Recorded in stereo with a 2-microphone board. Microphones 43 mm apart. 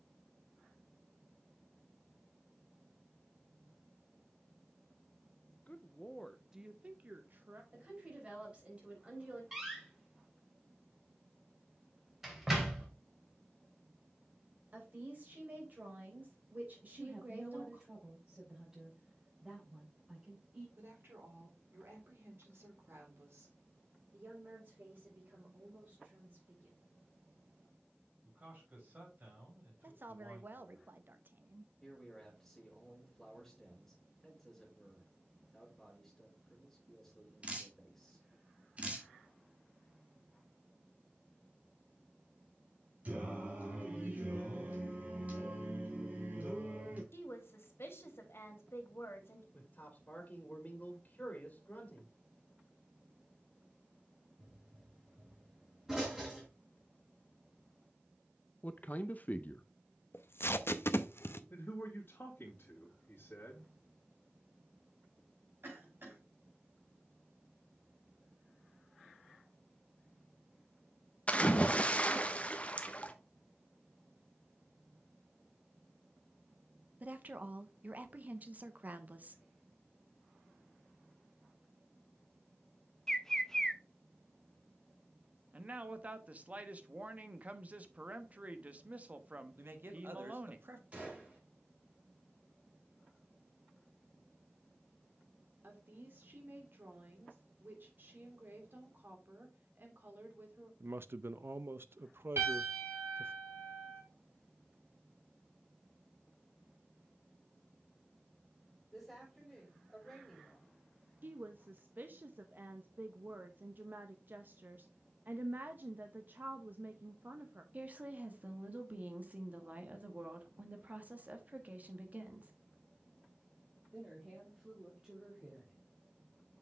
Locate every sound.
5.7 s a woman speaking: 35° left (ahead or behind), 0.8 m; by 7.6 s 50° right (ahead or behind), 1.1 m
7.7 s a woman speaking: 30° right (ahead or behind), 4 m
9.5 s a door slam: 5° right (ahead or behind), 3 m
14.7 s a woman speaking: 40° right (ahead or behind), 4 m
16.8 s a woman speaking: 10° right (ahead or behind), 3.5 m
20.8 s a woman speaking: 65° right (ahead or behind), 3.5 m
24.1 s a woman speaking: 45° right (ahead or behind), 4 m
28.2 s a man speaking: 35° right (ahead or behind), 5 m
29.8 s a woman speaking: 50° right (ahead or behind), 0.9 m
31.8 s a man speaking: 10° left (ahead or behind), 5 m
37.4 s dripping: 30° right (ahead or behind), 1.9 m
43.0 s singing: 35° right (ahead or behind), 3 m
47.1 s a woman speaking: 70° left (ahead or behind), 2.5 m
49.5 s a man speaking: 35° left (ahead or behind), 2.5 m
54.4 s a pop: 10° right (ahead or behind), 4.5 m
58.6 s a man speaking: 40° left (ahead or behind), 0.6 m
60.1 s tape being pulled: 65° left (ahead or behind), 0.6 m
61.5 s a man speaking: 60° left (ahead or behind), 2 m
65.6 s a cough: 50° right (ahead or behind), 5.5 m
71.3 s a splash: 30° left (ahead or behind), 0.9 m
77.0 s a woman speaking: 40° right (ahead or behind), 0.9 m
83.1 s a bird: 10° left (ahead or behind), 0.6 m
85.5 s a man speaking: 35° right (ahead or behind), 1.0 m
89.6 s a man speaking: 55° right (ahead or behind), 1.2 m
90.9 s a gunshot: 30° right (ahead or behind), 4.5 m
95.6 s a woman speaking: 45° right (ahead or behind), 2.5 m
100.8 s a man speaking: 60° right (ahead or behind), 0.6 m
102.4 s a piano: 65° right (ahead or behind), 3.5 m
108.9 s a woman speaking: 5° left (ahead or behind), 4 m
111.2 s a woman speaking: 45° right (ahead or behind), 0.8 m
117.7 s a woman speaking: 35° right (ahead or behind), 1.4 m
123.9 s a woman speaking: 10° right (ahead or behind), 2 m